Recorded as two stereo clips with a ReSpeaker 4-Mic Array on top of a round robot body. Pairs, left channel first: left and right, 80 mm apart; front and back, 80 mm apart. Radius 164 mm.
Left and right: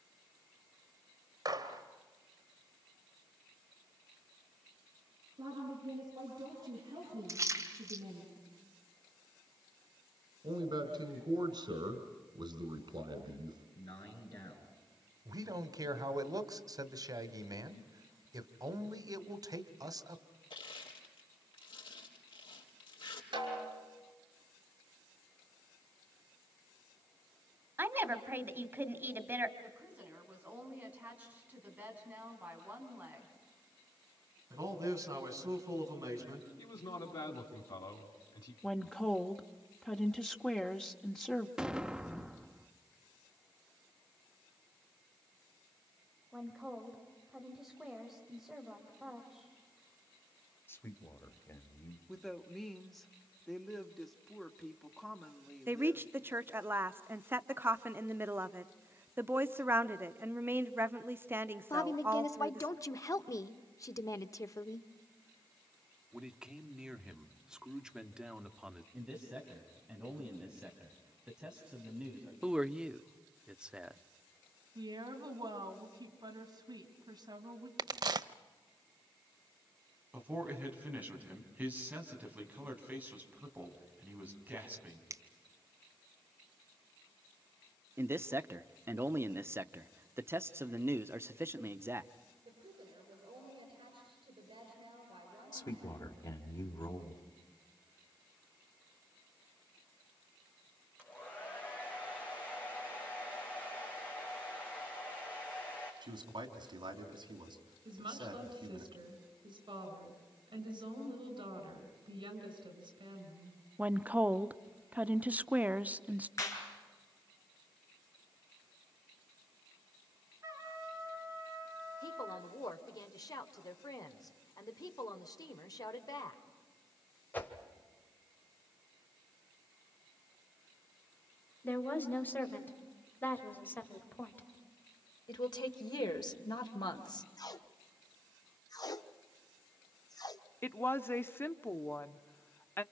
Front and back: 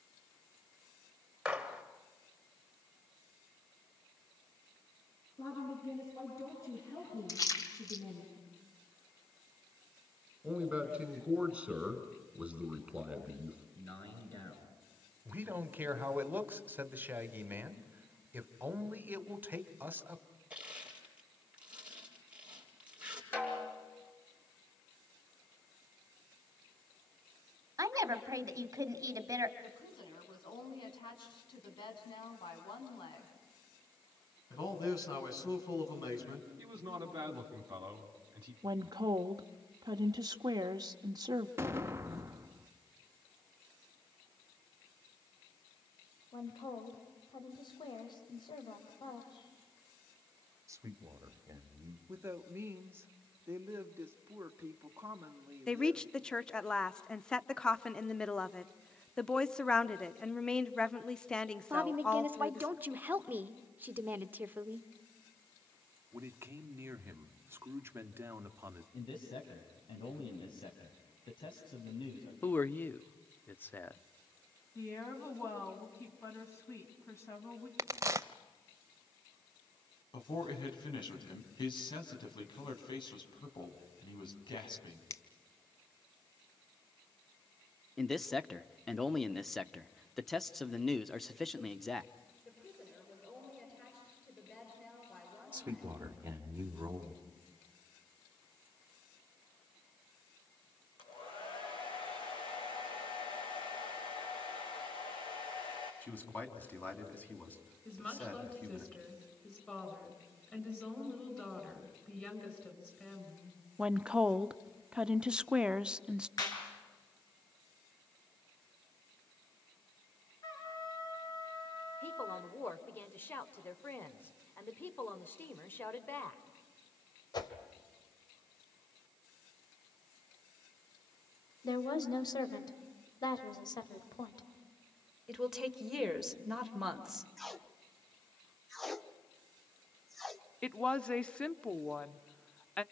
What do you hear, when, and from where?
1.4 s a gunshot: 100° right, 2.5 m
5.4 s a woman speaking: 50° right, 7 m
7.3 s a splash: 40° right, 3 m
10.4 s a man speaking: 100° right, 3 m
13.8 s a man speaking: 60° left, 6.5 m
15.2 s a man speaking: 115° right, 1.9 m
20.5 s crushing: 105° left, 4 m
23.3 s a snare drum: 65° right, 6.5 m
27.8 s a woman speaking: 145° right, 1.6 m
29.6 s a woman speaking: 20° right, 5.5 m
34.5 s a man speaking: 40° right, 5 m
36.6 s a man speaking: 110° left, 3 m
38.6 s a woman speaking: 165° left, 1.1 m
41.6 s an explosion: 165° right, 1.2 m
46.3 s a woman speaking: 5° right, 3 m
50.7 s a man speaking: 140° left, 2 m
52.1 s a woman speaking: 175° left, 1.4 m
55.7 s a woman speaking: 70° right, 1.0 m
61.7 s a woman speaking: 120° left, 1.3 m
66.1 s a man speaking: 160° right, 1.5 m
68.9 s a man speaking: 10° right, 3 m
72.4 s a man speaking: 25° right, 0.9 m
74.8 s a woman speaking: 55° right, 4 m
77.8 s a crack: 125° right, 0.6 m
80.1 s a man speaking: 20° right, 4 m
85.1 s a finger snap: 45° right, 1.5 m
88.0 s a man speaking: 85° right, 0.9 m
92.4 s a woman speaking: 70° right, 7 m
95.5 s a man speaking: 115° left, 2.5 m
101.0 s a hair dryer: 15° left, 5.5 m
106.0 s a man speaking: 70° right, 3.5 m
107.8 s a woman speaking: 75° right, 7 m
113.8 s a woman speaking: 120° right, 0.8 m
116.4 s a clap: 40° left, 5 m
120.4 s a trumpet: 35° right, 4.5 m
122.0 s a woman speaking: 60° left, 2 m
127.3 s a whoosh: 25° left, 2.5 m
131.6 s a woman speaking: 25° left, 2 m
135.3 s a woman speaking: 95° left, 2.5 m
137.4 s tape being pulled: 85° left, 1.2 m
140.6 s a woman speaking: 65° left, 1.1 m